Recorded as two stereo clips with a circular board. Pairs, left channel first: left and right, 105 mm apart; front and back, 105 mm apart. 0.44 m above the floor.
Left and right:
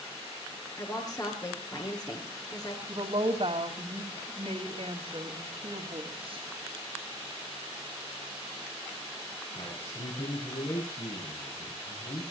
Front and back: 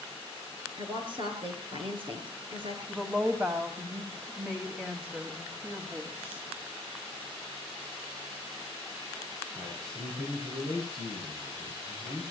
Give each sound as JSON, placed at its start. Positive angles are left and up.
{"t": 0.8, "sound": "a woman speaking", "azimuth_deg": 140, "distance_m": 6.5}
{"t": 2.9, "sound": "a woman speaking", "azimuth_deg": -110, "distance_m": 2.0}
{"t": 9.6, "sound": "a man speaking", "azimuth_deg": 120, "distance_m": 7.0}